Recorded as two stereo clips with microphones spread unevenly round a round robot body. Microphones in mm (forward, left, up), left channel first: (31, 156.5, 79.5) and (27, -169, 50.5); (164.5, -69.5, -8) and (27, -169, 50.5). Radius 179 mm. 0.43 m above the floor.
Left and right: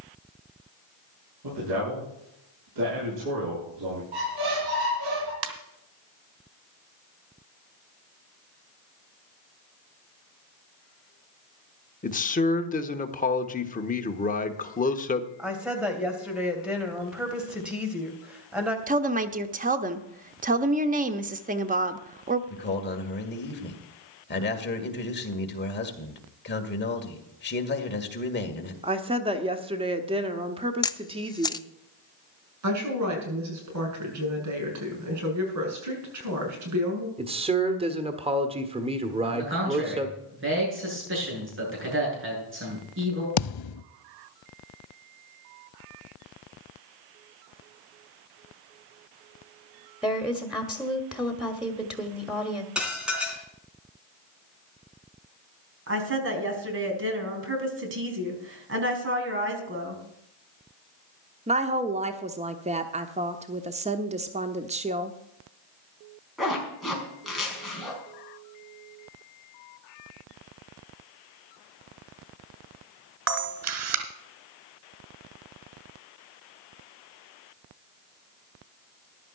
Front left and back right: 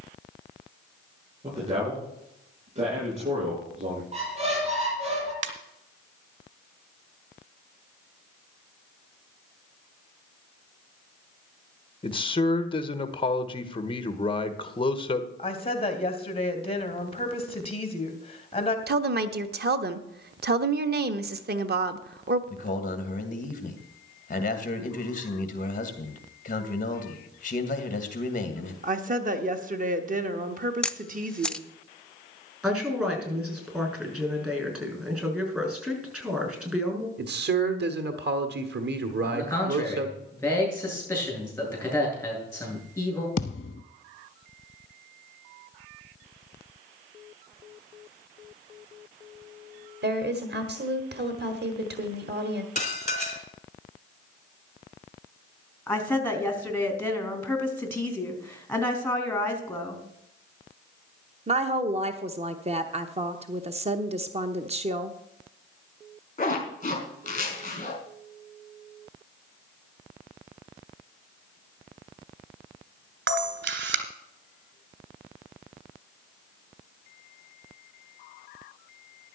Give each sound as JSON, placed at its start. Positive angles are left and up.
{"t": 1.4, "sound": "a man speaking", "azimuth_deg": -85, "distance_m": 8.5}
{"t": 4.1, "sound": "a squeak", "azimuth_deg": -95, "distance_m": 7.5}
{"t": 5.4, "sound": "a ringtone", "azimuth_deg": -140, "distance_m": 1.9}
{"t": 12.0, "sound": "a man speaking", "azimuth_deg": 25, "distance_m": 1.4}
{"t": 15.4, "sound": "a woman speaking", "azimuth_deg": -5, "distance_m": 3.0}
{"t": 18.9, "sound": "a woman speaking", "azimuth_deg": -135, "distance_m": 1.0}
{"t": 22.5, "sound": "a man speaking", "azimuth_deg": 30, "distance_m": 2.0}
{"t": 28.8, "sound": "a woman speaking", "azimuth_deg": -130, "distance_m": 1.3}
{"t": 30.8, "sound": "a camera shutter", "azimuth_deg": 15, "distance_m": 0.6}
{"t": 32.6, "sound": "a woman speaking", "azimuth_deg": -55, "distance_m": 6.5}
{"t": 37.2, "sound": "a man speaking", "azimuth_deg": -150, "distance_m": 1.4}
{"t": 39.2, "sound": "a man speaking", "azimuth_deg": -40, "distance_m": 8.5}
{"t": 43.4, "sound": "a thud", "azimuth_deg": 70, "distance_m": 0.6}
{"t": 50.0, "sound": "a woman speaking", "azimuth_deg": -170, "distance_m": 1.2}
{"t": 52.8, "sound": "dishes clattering", "azimuth_deg": -5, "distance_m": 4.0}
{"t": 55.9, "sound": "a woman speaking", "azimuth_deg": -40, "distance_m": 4.0}
{"t": 61.5, "sound": "a woman speaking", "azimuth_deg": -95, "distance_m": 1.0}
{"t": 66.4, "sound": "a zipper", "azimuth_deg": 0, "distance_m": 5.0}
{"t": 73.3, "sound": "a camera shutter", "azimuth_deg": -140, "distance_m": 2.5}